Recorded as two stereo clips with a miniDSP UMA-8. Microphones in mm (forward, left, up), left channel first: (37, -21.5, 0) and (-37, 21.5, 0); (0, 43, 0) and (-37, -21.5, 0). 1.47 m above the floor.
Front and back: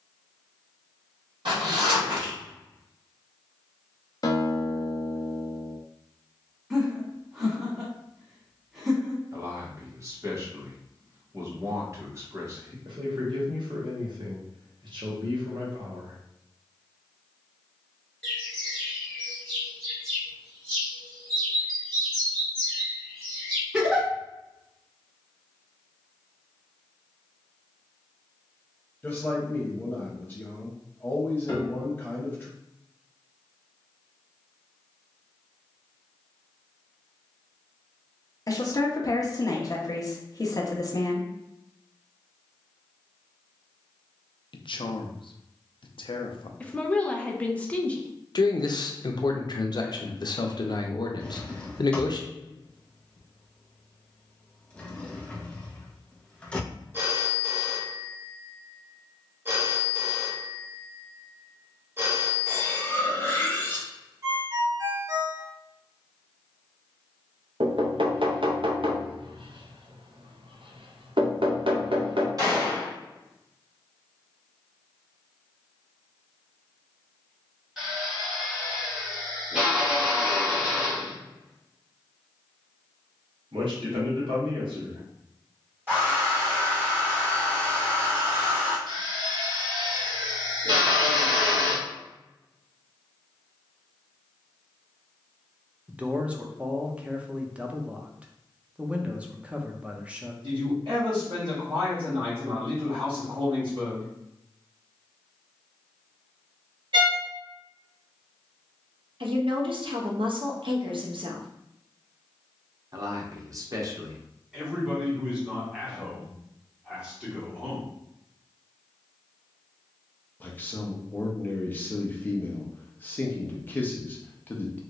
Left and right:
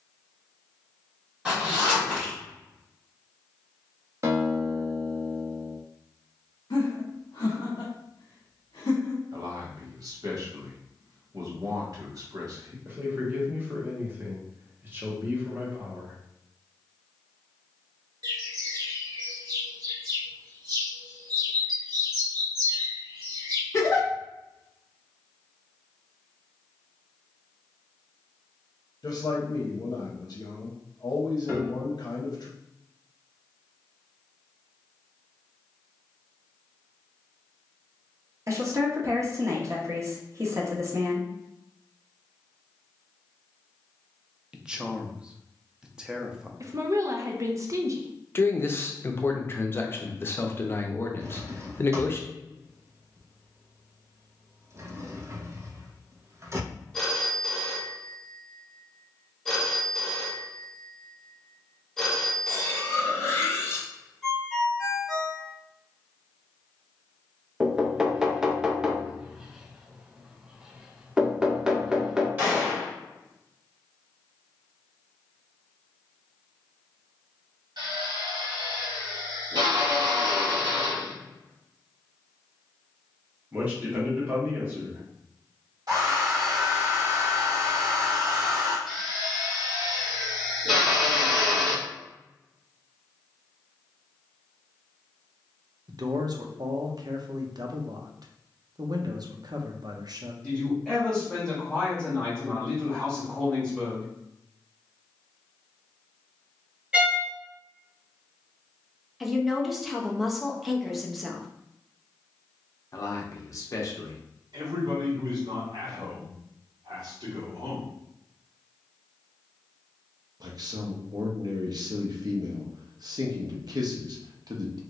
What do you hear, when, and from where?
1.4 s a zipper: 165° left, 1.9 m
4.2 s a guitar: 75° right, 0.7 m
6.7 s laughter: 75° left, 1.0 m
9.3 s a man speaking: 155° right, 1.3 m
12.8 s a man speaking: 175° left, 1.1 m
18.2 s a bird: 110° right, 1.2 m
23.7 s a giggle: 80° left, 1.4 m
29.0 s a man speaking: 40° left, 0.7 m
31.5 s a piano: 75° right, 1.1 m
38.5 s a woman speaking: 75° right, 0.8 m
44.5 s a man speaking: 40° right, 0.5 m
46.6 s a woman speaking: 100° right, 0.5 m
48.4 s a man speaking: 5° left, 0.5 m
51.2 s a drawer: 100° right, 0.6 m
56.9 s a phone ringing: 130° left, 0.7 m
62.5 s cutlery clinking: 20° left, 0.9 m
64.2 s a ringtone: 145° left, 1.1 m
67.6 s knocking: 160° left, 0.5 m
72.4 s a gunshot: straight behind, 1.9 m
77.8 s a drill: 125° right, 1.5 m
83.5 s a man speaking: 170° left, 1.4 m
85.9 s a hair dryer: 145° right, 2.0 m
88.9 s a drill: 150° left, 1.6 m
95.9 s a man speaking: 135° right, 0.6 m
100.4 s a man speaking: 145° left, 1.2 m
106.9 s a violin: 165° left, 0.8 m
109.2 s a woman speaking: 150° left, 0.7 m
112.9 s a man speaking: 105° left, 0.9 m
114.5 s a man speaking: 130° right, 1.6 m
120.4 s a man speaking: 95° right, 0.7 m